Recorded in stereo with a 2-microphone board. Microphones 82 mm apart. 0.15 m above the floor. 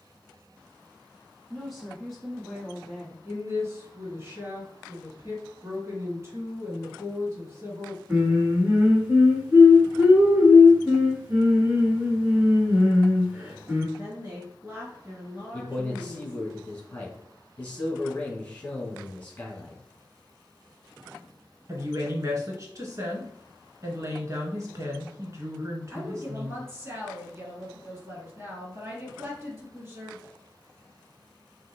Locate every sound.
1.5 s a woman speaking: centre (ahead or behind), 1.3 m
3.2 s a woman speaking: 30° right (ahead or behind), 1.7 m
8.1 s singing: 20° right (ahead or behind), 1.7 m
13.9 s a woman speaking: 25° right (ahead or behind), 2 m
15.5 s a man speaking: 15° left (ahead or behind), 1.8 m
21.7 s a woman speaking: 40° right (ahead or behind), 1.4 m
25.9 s a woman speaking: 25° right (ahead or behind), 2.5 m